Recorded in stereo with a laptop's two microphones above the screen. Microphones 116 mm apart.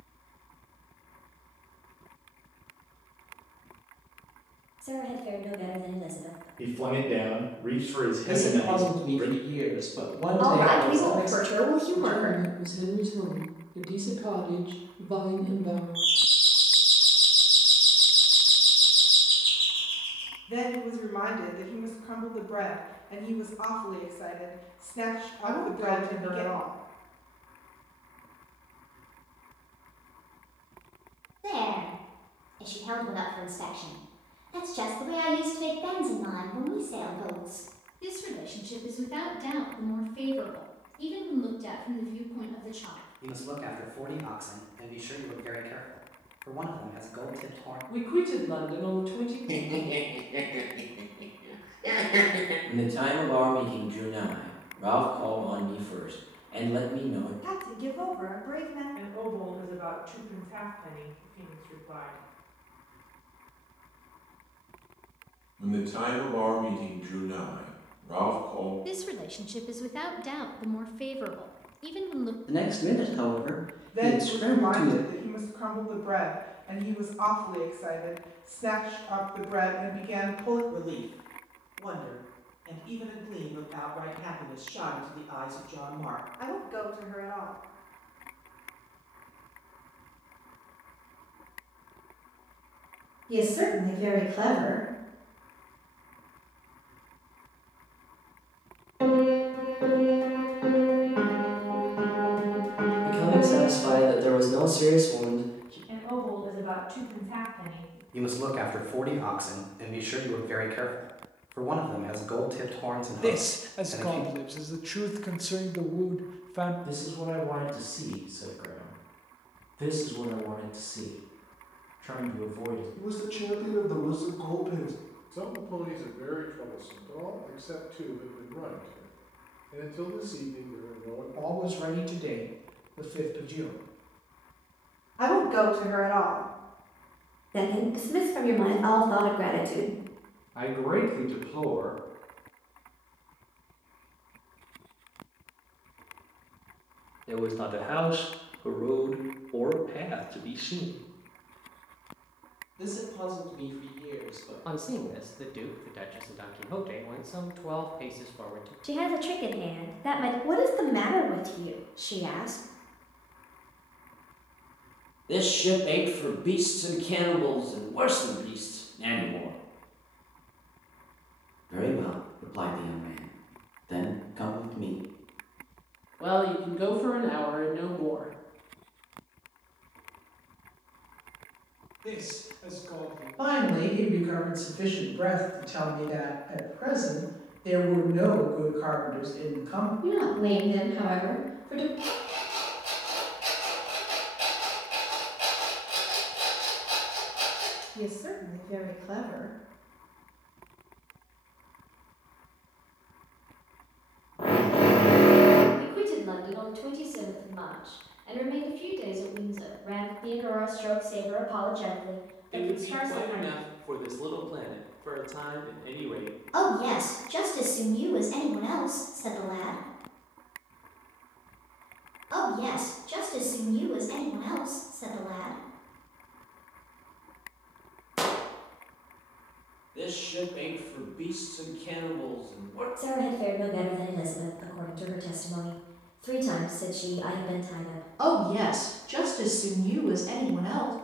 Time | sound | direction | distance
4.8 | a woman speaking | 65° right (ahead or behind) | 1.1 m
6.6 | a man speaking | 20° right (ahead or behind) | 0.8 m
8.3 | a woman speaking | 30° right (ahead or behind) | 1.0 m
10.4 | a woman speaking | 80° right | 0.9 m
11.9 | a woman speaking | 50° right (ahead or behind) | 0.9 m
15.9 | a doorbell | 50° left (ahead or behind) | 1.8 m
20.5 | a woman speaking | 60° left (ahead or behind) | 0.9 m
25.4 | a woman speaking | 70° right (ahead or behind) | 1.1 m
31.4 | a woman speaking | 45° right (ahead or behind) | 1.3 m
38.0 | a woman speaking | 75° left (ahead or behind) | 1.2 m
43.2 | a man speaking | 20° right (ahead or behind) | 0.9 m
47.9 | a woman speaking | 55° left (ahead or behind) | 1.1 m
49.5 | laughter | 35° right (ahead or behind) | 0.8 m
52.7 | a man speaking | 60° right (ahead or behind) | 1.4 m
57.4 | a woman speaking | 35° left (ahead or behind) | 1.9 m
59.0 | a woman speaking | 60° right (ahead or behind) | 1.3 m
65.6 | a man speaking | 55° right (ahead or behind) | 1.5 m
68.8 | a woman speaking | 5° left (ahead or behind) | 0.5 m
72.5 | a woman speaking | 35° left (ahead or behind) | 1.0 m
73.9 | a woman speaking | 60° right (ahead or behind) | 1.4 m
80.7 | a man speaking | 75° right (ahead or behind) | 1.0 m
86.4 | a woman speaking | 15° left (ahead or behind) | 1.1 m
93.3 | a woman speaking | 45° right (ahead or behind) | 1.7 m
99.0 | a piano | 20° right (ahead or behind) | 1.0 m
103.0 | a man speaking | 55° right (ahead or behind) | 1.2 m
105.9 | a woman speaking | 70° right (ahead or behind) | 1.4 m
108.1 | a man speaking | 15° right (ahead or behind) | 0.9 m
113.2 | a man speaking | centre (ahead or behind) | 0.6 m
116.8 | a man speaking | 20° right (ahead or behind) | 1.0 m
123.0 | a man speaking | 75° left (ahead or behind) | 1.1 m
125.3 | a man speaking | 10° left (ahead or behind) | 0.7 m
131.3 | a man speaking | 45° right (ahead or behind) | 0.8 m
135.2 | a woman speaking | 60° left (ahead or behind) | 1.0 m
137.5 | a woman speaking | 15° left (ahead or behind) | 0.8 m
140.6 | a man speaking | 45° left (ahead or behind) | 1.1 m
147.3 | a man speaking | 10° left (ahead or behind) | 0.9 m
152.8 | a woman speaking | 65° right (ahead or behind) | 1.9 m
154.7 | a man speaking | 10° left (ahead or behind) | 0.6 m
158.8 | a woman speaking | centre (ahead or behind) | 0.7 m
160.4 | a woman speaking | 30° left (ahead or behind) | 0.5 m
165.3 | a man speaking | 60° left (ahead or behind) | 0.7 m
171.7 | a man speaking | 65° left (ahead or behind) | 1.7 m
176.2 | a woman speaking | 15° left (ahead or behind) | 1.0 m
182.0 | a man speaking | 35° left (ahead or behind) | 1.4 m
183.4 | a woman speaking | 50° right (ahead or behind) | 1.8 m
190.0 | a woman speaking | 50° right (ahead or behind) | 1.1 m
192.0 | an alarm clock | 80° right | 1.6 m
197.9 | a woman speaking | 35° right (ahead or behind) | 0.7 m
204.4 | a drill | 55° left (ahead or behind) | 0.6 m
205.8 | a woman speaking | 60° right (ahead or behind) | 1.4 m
210.2 | a woman speaking | 65° right (ahead or behind) | 1.6 m
212.5 | a man speaking | 30° right (ahead or behind) | 0.8 m
216.5 | a woman speaking | 65° left (ahead or behind) | 2.0 m
222.3 | a woman speaking | 45° right (ahead or behind) | 1.0 m
228.2 | an explosion | centre (ahead or behind) | 0.5 m
229.9 | a man speaking | 60° left (ahead or behind) | 1.6 m
233.0 | a woman speaking | 45° left (ahead or behind) | 0.6 m
238.2 | a woman speaking | 30° right (ahead or behind) | 0.7 m